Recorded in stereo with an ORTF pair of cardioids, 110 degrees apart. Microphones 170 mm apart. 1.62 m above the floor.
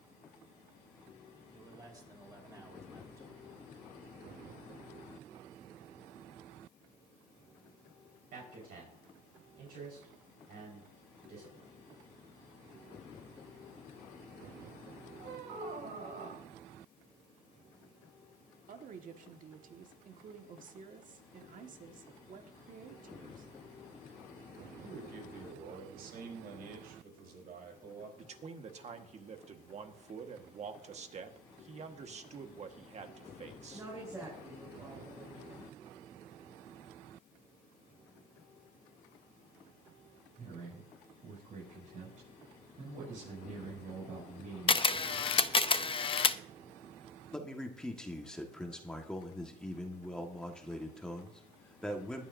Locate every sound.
1.5 s a man speaking: 25° right, 4 m; by 3.5 s 15° right, 5 m
8.3 s a man speaking: 60° right, 5 m
15.2 s a squeak: 65° right, 4 m
18.7 s a woman speaking: 50° right, 1.7 m
24.8 s a man speaking: 65° right, 4 m
28.2 s a man speaking: 40° right, 1.5 m
33.7 s a woman speaking: 20° right, 6.5 m
40.4 s a man speaking: 50° right, 7 m
44.7 s a camera shutter: 35° left, 0.5 m
47.3 s a man speaking: 5° left, 1.6 m